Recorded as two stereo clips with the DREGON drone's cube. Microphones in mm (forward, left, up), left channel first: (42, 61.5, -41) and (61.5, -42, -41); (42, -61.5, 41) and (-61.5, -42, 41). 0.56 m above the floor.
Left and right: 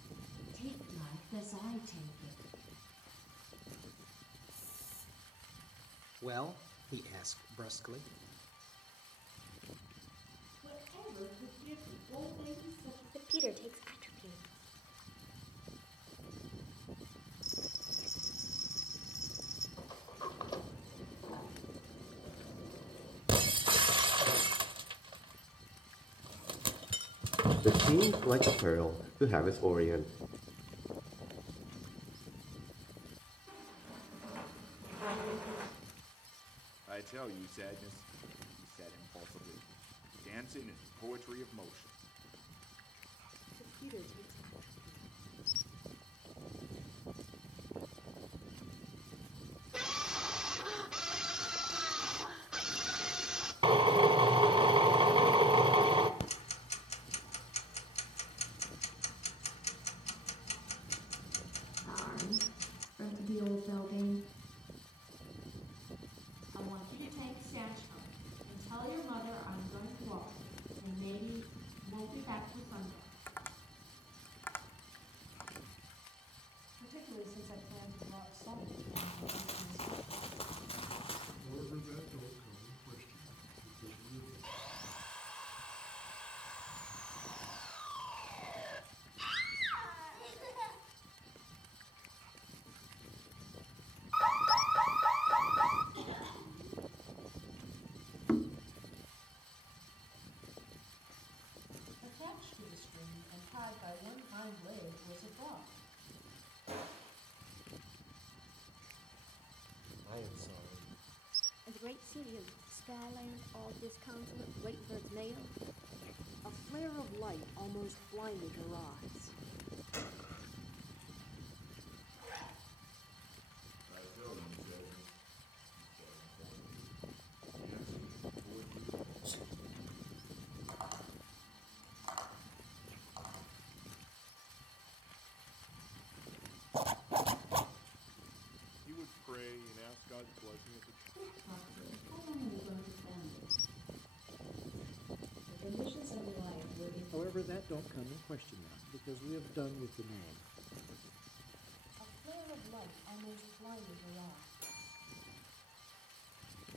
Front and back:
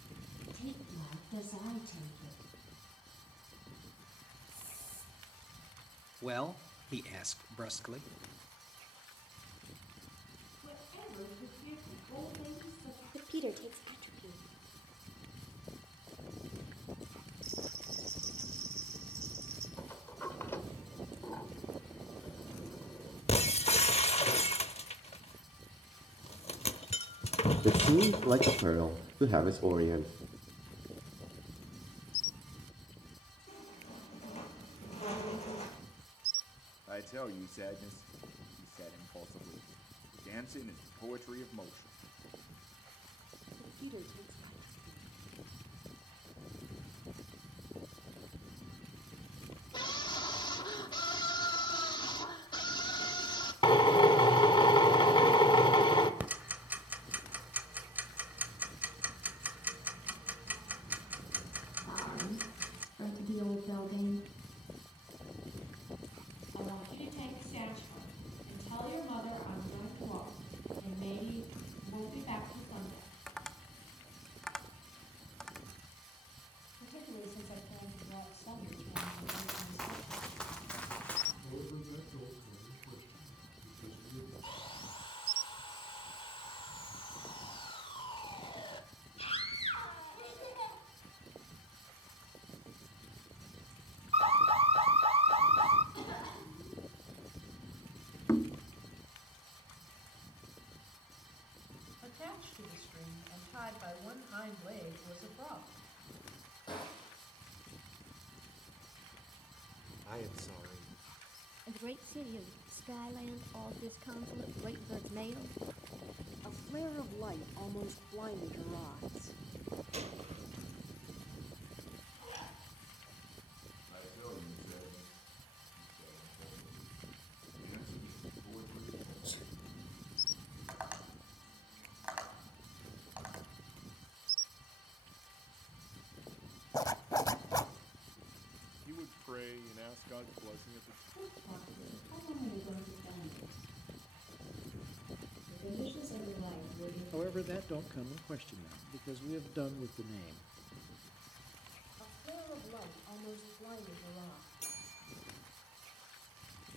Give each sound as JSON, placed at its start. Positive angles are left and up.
{"t": 0.5, "sound": "a woman speaking", "azimuth_deg": 5, "distance_m": 5.0}
{"t": 4.5, "sound": "a hiss", "azimuth_deg": 100, "distance_m": 3.0}
{"t": 6.2, "sound": "a man speaking", "azimuth_deg": -105, "distance_m": 0.9}
{"t": 10.6, "sound": "a woman speaking", "azimuth_deg": -45, "distance_m": 8.0}
{"t": 13.1, "sound": "a woman speaking", "azimuth_deg": -155, "distance_m": 1.5}
{"t": 17.4, "sound": "a bell", "azimuth_deg": 160, "distance_m": 1.7}
{"t": 19.8, "sound": "a sliding door", "azimuth_deg": 55, "distance_m": 1.5}
{"t": 23.3, "sound": "breaking glass", "azimuth_deg": -35, "distance_m": 0.6}
{"t": 27.6, "sound": "a man speaking", "azimuth_deg": 170, "distance_m": 1.0}
{"t": 33.5, "sound": "a squeak", "azimuth_deg": -5, "distance_m": 4.0}
{"t": 36.9, "sound": "a man speaking", "azimuth_deg": 0, "distance_m": 1.0}
{"t": 43.6, "sound": "a woman speaking", "azimuth_deg": 145, "distance_m": 1.3}
{"t": 49.7, "sound": "a scream", "azimuth_deg": 0, "distance_m": 1.7}
{"t": 53.6, "sound": "a drill", "azimuth_deg": -50, "distance_m": 1.6}
{"t": 56.2, "sound": "ticking", "azimuth_deg": 95, "distance_m": 1.2}
{"t": 61.9, "sound": "a woman speaking", "azimuth_deg": 40, "distance_m": 5.0}
{"t": 66.5, "sound": "a woman speaking", "azimuth_deg": -25, "distance_m": 5.5}
{"t": 73.3, "sound": "tapping", "azimuth_deg": 65, "distance_m": 1.1}
{"t": 76.8, "sound": "a woman speaking", "azimuth_deg": -20, "distance_m": 5.0}
{"t": 79.0, "sound": "running footsteps", "azimuth_deg": 90, "distance_m": 2.5}
{"t": 81.4, "sound": "a man speaking", "azimuth_deg": 20, "distance_m": 5.5}
{"t": 84.4, "sound": "sawing", "azimuth_deg": 20, "distance_m": 1.5}
{"t": 89.2, "sound": "a scream", "azimuth_deg": 10, "distance_m": 3.5}
{"t": 94.1, "sound": "an alarm", "azimuth_deg": -170, "distance_m": 0.8}
{"t": 95.9, "sound": "a cough", "azimuth_deg": -55, "distance_m": 8.0}
{"t": 98.3, "sound": "knocking", "azimuth_deg": 25, "distance_m": 0.7}
{"t": 102.0, "sound": "a woman speaking", "azimuth_deg": -110, "distance_m": 3.5}
{"t": 106.7, "sound": "a gunshot", "azimuth_deg": -55, "distance_m": 7.5}
{"t": 110.0, "sound": "a man speaking", "azimuth_deg": -100, "distance_m": 1.8}
{"t": 111.7, "sound": "a woman speaking", "azimuth_deg": -130, "distance_m": 0.7}
{"t": 116.4, "sound": "a woman speaking", "azimuth_deg": 45, "distance_m": 0.9}
{"t": 119.9, "sound": "a gunshot", "azimuth_deg": 165, "distance_m": 0.6}
{"t": 122.2, "sound": "a zipper", "azimuth_deg": -10, "distance_m": 9.0}
{"t": 123.9, "sound": "a man speaking", "azimuth_deg": -50, "distance_m": 6.5}
{"t": 129.2, "sound": "a sneeze", "azimuth_deg": -45, "distance_m": 2.5}
{"t": 130.7, "sound": "tapping", "azimuth_deg": -115, "distance_m": 3.5}
{"t": 136.7, "sound": "a zipper", "azimuth_deg": -65, "distance_m": 0.5}
{"t": 138.8, "sound": "a man speaking", "azimuth_deg": 140, "distance_m": 0.6}
{"t": 141.2, "sound": "a woman speaking", "azimuth_deg": -35, "distance_m": 4.0}
{"t": 145.5, "sound": "a woman speaking", "azimuth_deg": -40, "distance_m": 9.5}
{"t": 147.1, "sound": "a man speaking", "azimuth_deg": 70, "distance_m": 0.6}
{"t": 152.0, "sound": "a woman speaking", "azimuth_deg": -60, "distance_m": 3.0}
{"t": 154.6, "sound": "a bell", "azimuth_deg": -5, "distance_m": 9.0}